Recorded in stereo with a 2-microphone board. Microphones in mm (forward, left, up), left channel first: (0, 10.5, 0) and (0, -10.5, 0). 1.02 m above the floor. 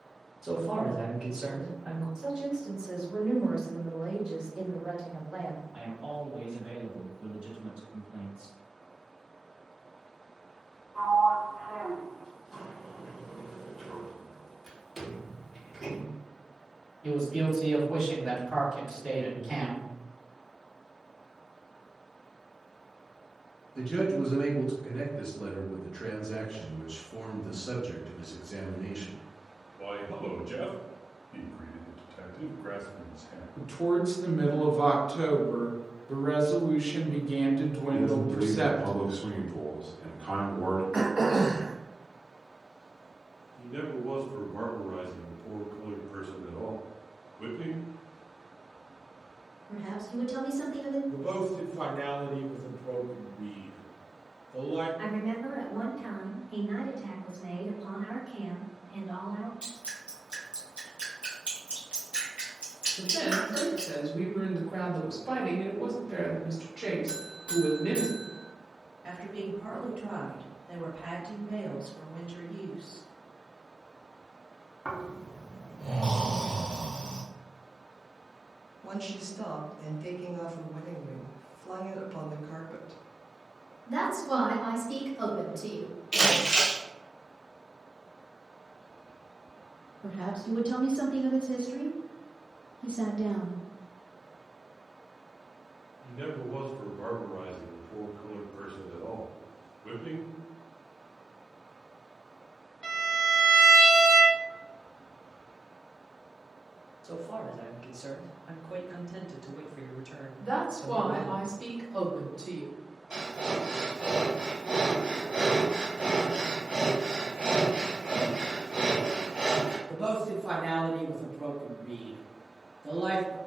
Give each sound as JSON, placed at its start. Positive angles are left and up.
{"t": 0.4, "sound": "a man speaking", "side_deg": -20, "distance_m": 1.0}
{"t": 2.1, "sound": "a woman speaking", "side_deg": -35, "distance_m": 1.0}
{"t": 5.7, "sound": "a man speaking", "side_deg": -65, "distance_m": 1.6}
{"t": 10.9, "sound": "a sliding door", "side_deg": 0, "distance_m": 0.7}
{"t": 17.0, "sound": "a man speaking", "side_deg": -15, "distance_m": 1.3}
{"t": 23.8, "sound": "a man speaking", "side_deg": 20, "distance_m": 0.9}
{"t": 29.8, "sound": "a man speaking", "side_deg": 15, "distance_m": 0.7}
{"t": 33.6, "sound": "a woman speaking", "side_deg": -10, "distance_m": 0.6}
{"t": 37.9, "sound": "a man speaking", "side_deg": -65, "distance_m": 1.3}
{"t": 40.9, "sound": "throat clearing", "side_deg": -55, "distance_m": 0.7}
{"t": 43.6, "sound": "a man speaking", "side_deg": -20, "distance_m": 0.6}
{"t": 49.7, "sound": "a woman speaking", "side_deg": -10, "distance_m": 0.9}
{"t": 51.1, "sound": "a man speaking", "side_deg": -20, "distance_m": 1.0}
{"t": 55.0, "sound": "a woman speaking", "side_deg": -45, "distance_m": 1.3}
{"t": 59.6, "sound": "dripping", "side_deg": -70, "distance_m": 1.0}
{"t": 63.0, "sound": "a woman speaking", "side_deg": 20, "distance_m": 0.8}
{"t": 67.1, "sound": "a buzzer", "side_deg": -65, "distance_m": 0.8}
{"t": 69.0, "sound": "a woman speaking", "side_deg": -80, "distance_m": 1.1}
{"t": 74.8, "sound": "snoring", "side_deg": 40, "distance_m": 0.6}
{"t": 78.8, "sound": "a woman speaking", "side_deg": -25, "distance_m": 0.5}
{"t": 83.9, "sound": "a woman speaking", "side_deg": 0, "distance_m": 1.0}
{"t": 86.1, "sound": "crumpling", "side_deg": -20, "distance_m": 0.9}
{"t": 90.0, "sound": "a woman speaking", "side_deg": -60, "distance_m": 0.7}
{"t": 96.0, "sound": "a man speaking", "side_deg": 70, "distance_m": 0.8}
{"t": 102.8, "sound": "a violin", "side_deg": 60, "distance_m": 0.6}
{"t": 107.0, "sound": "a man speaking", "side_deg": 30, "distance_m": 0.5}
{"t": 110.4, "sound": "a woman speaking", "side_deg": 45, "distance_m": 0.8}
{"t": 113.1, "sound": "breathing", "side_deg": -70, "distance_m": 1.4}
{"t": 119.9, "sound": "a man speaking", "side_deg": 30, "distance_m": 0.9}